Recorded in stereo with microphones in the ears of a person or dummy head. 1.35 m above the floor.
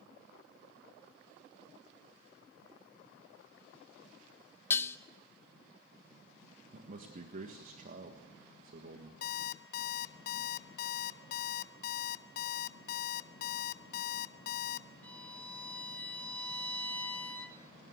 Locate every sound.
4.7 s dishes clattering: 15° left (ahead or behind), 0.8 m
6.7 s a man speaking: 45° right (ahead or behind), 1.5 m
9.2 s an alarm clock: 60° left (ahead or behind), 1.0 m
15.0 s a violin: 10° left (ahead or behind), 1.2 m